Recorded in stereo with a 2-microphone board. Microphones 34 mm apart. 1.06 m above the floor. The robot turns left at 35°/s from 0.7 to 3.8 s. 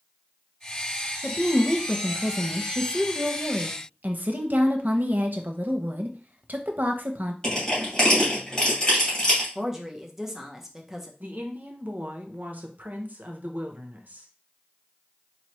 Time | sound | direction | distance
1.2 | a woman speaking | 15° left | 0.7 m
7.4 | crushing | 20° left (ahead or behind) | 2.5 m
9.6 | a woman speaking | 15° right (ahead or behind) | 0.9 m
11.2 | a woman speaking | 55° right (ahead or behind) | 0.8 m